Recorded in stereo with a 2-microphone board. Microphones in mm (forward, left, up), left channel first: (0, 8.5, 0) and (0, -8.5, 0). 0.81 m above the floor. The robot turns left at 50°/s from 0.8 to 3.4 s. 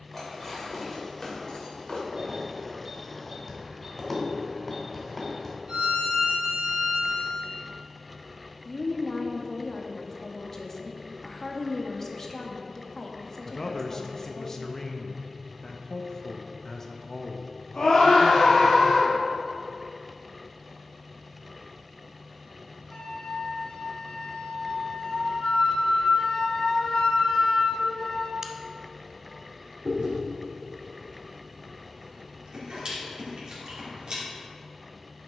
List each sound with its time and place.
0.1 s dishes clattering: 10° left (ahead or behind), 2 m; by 2.0 s 70° left (ahead or behind), 2 m
2.1 s keys jangling: 55° right (ahead or behind), 2.0 m; by 5.5 s 10° left (ahead or behind), 2.0 m
5.7 s a violin: 80° right, 2 m
8.7 s a woman speaking: 20° left (ahead or behind), 0.9 m
13.4 s a man speaking: 25° left (ahead or behind), 0.6 m
17.7 s a scream: 70° left (ahead or behind), 2 m
22.9 s a flute: 60° left (ahead or behind), 0.9 m
28.4 s a crack: 30° right (ahead or behind), 0.7 m
29.9 s chewing: 60° right (ahead or behind), 2.5 m